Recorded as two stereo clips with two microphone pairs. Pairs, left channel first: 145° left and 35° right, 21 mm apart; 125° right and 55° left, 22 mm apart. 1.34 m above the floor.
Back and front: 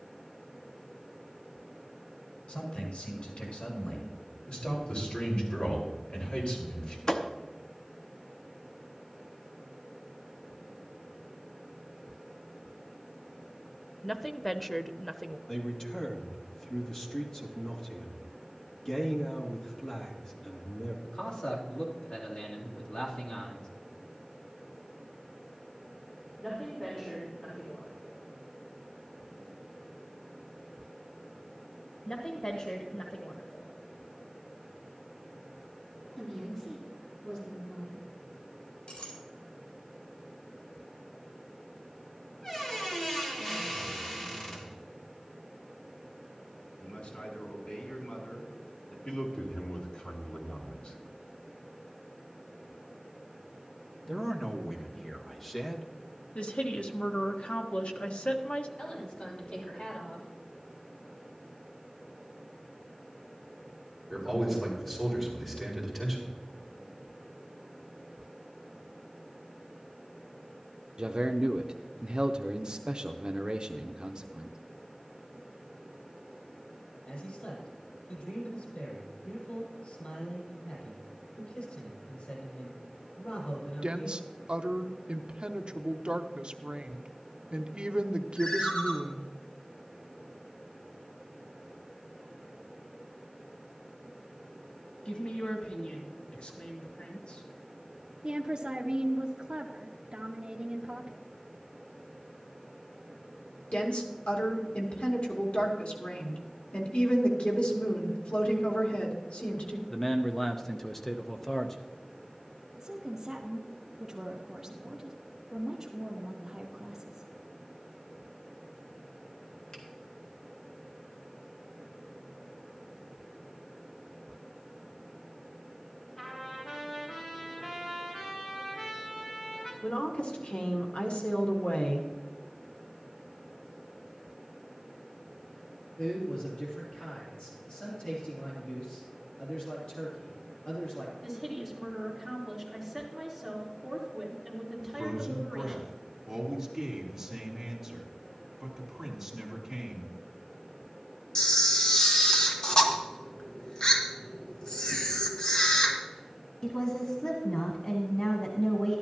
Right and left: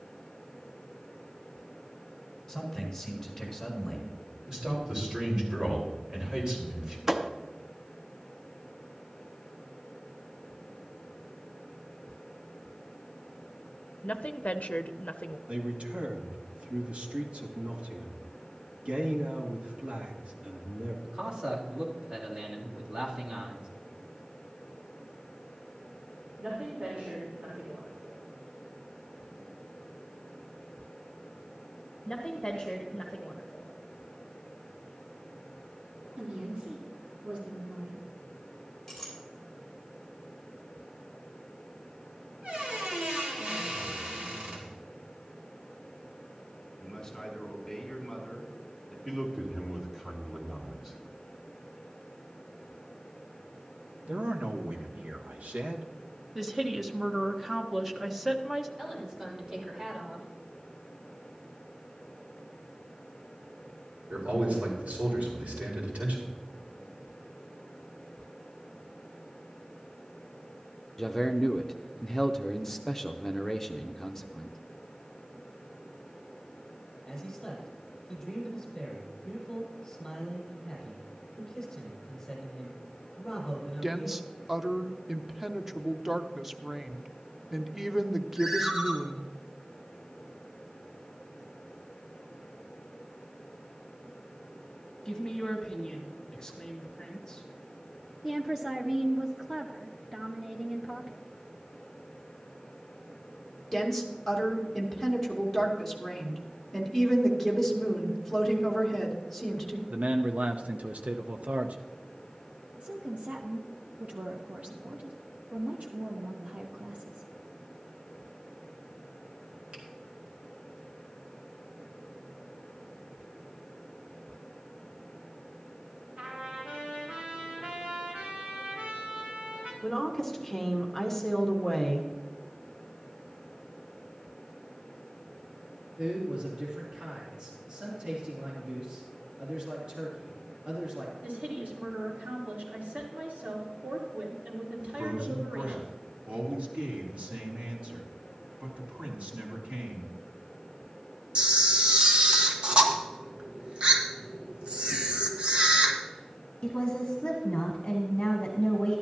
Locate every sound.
2.5 s a man speaking: 155° left, 5 m
4.5 s a man speaking: 125° left, 4.5 m
7.1 s a thud: 125° left, 0.7 m
14.0 s a woman speaking: 130° right, 0.5 m
15.5 s a man speaking: 85° left, 2.5 m
21.0 s a man speaking: 110° left, 3 m
26.4 s a woman speaking: 85° left, 4 m
32.0 s a woman speaking: 170° left, 1.4 m
36.2 s a woman speaking: 90° left, 3 m
38.9 s a clink: 155° left, 5 m
42.4 s a squeak: 95° left, 3.5 m
46.8 s a man speaking: 170° left, 4 m
49.0 s a man speaking: 140° left, 2.5 m
54.1 s a man speaking: 70° left, 1.7 m
56.4 s a woman speaking: 140° left, 1.3 m
58.8 s a woman speaking: 125° left, 5.5 m
64.1 s a man speaking: 65° left, 5 m
71.0 s a man speaking: 40° right, 0.6 m
77.0 s a man speaking: 175° left, 6.5 m
83.8 s a woman speaking: 15° right, 0.8 m
88.4 s a ringtone: 125° left, 2.5 m
95.0 s a woman speaking: 175° left, 2 m
98.2 s a woman speaking: 5° right, 0.8 m
103.7 s a woman speaking: 150° left, 2.5 m
109.9 s a man speaking: 75° left, 0.6 m
112.8 s a woman speaking: 35° left, 1.1 m
119.7 s a finger snap: 100° left, 2.5 m
126.2 s a trumpet: 80° left, 3.5 m
129.8 s a woman speaking: 160° left, 1.4 m
136.0 s a man speaking: 110° left, 3 m
141.2 s a woman speaking: 60° left, 3.5 m
144.8 s a man speaking: 40° left, 3.5 m
151.3 s a camera shutter: 100° left, 1.5 m
156.6 s a woman speaking: 165° right, 1.2 m